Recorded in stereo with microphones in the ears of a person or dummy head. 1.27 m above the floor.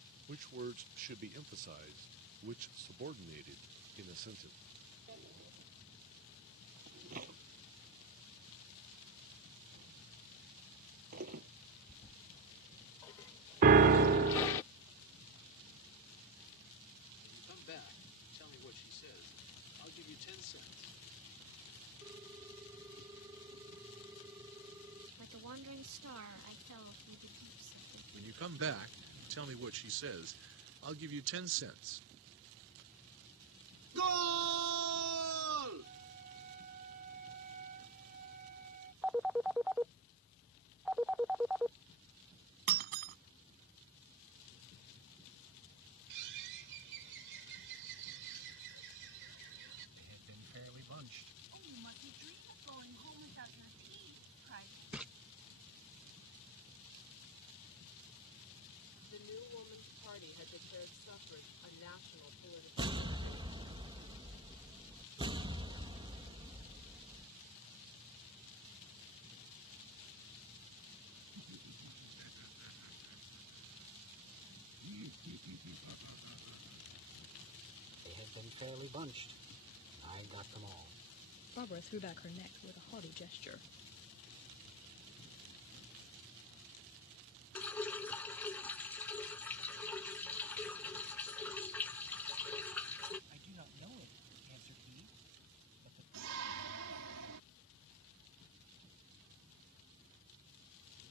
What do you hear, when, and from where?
0.3 s a man speaking: 45° right (ahead or behind)
5.1 s a drawer: 45° right (ahead or behind)
11.9 s a toilet flushing: 15° left (ahead or behind)
13.6 s a piano: 45° right (ahead or behind)
17.2 s a man speaking: 55° left (ahead or behind)
22.0 s a ringtone: 10° right (ahead or behind)
25.2 s a woman speaking: 85° right
28.1 s a man speaking: 60° right (ahead or behind)
33.9 s a shout: 85° right
35.8 s a flute: 40° right (ahead or behind)
39.0 s a phone ringing: centre (ahead or behind)
42.7 s breaking glass: 45° right (ahead or behind)
46.1 s a bird: 70° right (ahead or behind)
50.0 s a man speaking: 75° right (ahead or behind)
51.5 s a woman speaking: 70° right (ahead or behind)
54.9 s a splash: 5° right (ahead or behind)
59.1 s a woman speaking: 85° left
62.8 s an explosion: 20° right (ahead or behind)
65.2 s an explosion: 20° right (ahead or behind)
71.3 s laughter: 80° right
78.0 s a man speaking: 25° right (ahead or behind)
81.5 s a woman speaking: 35° left (ahead or behind)
87.5 s dripping: 10° left (ahead or behind)
93.3 s a man speaking: 35° right (ahead or behind)
96.1 s a shout: 75° right (ahead or behind)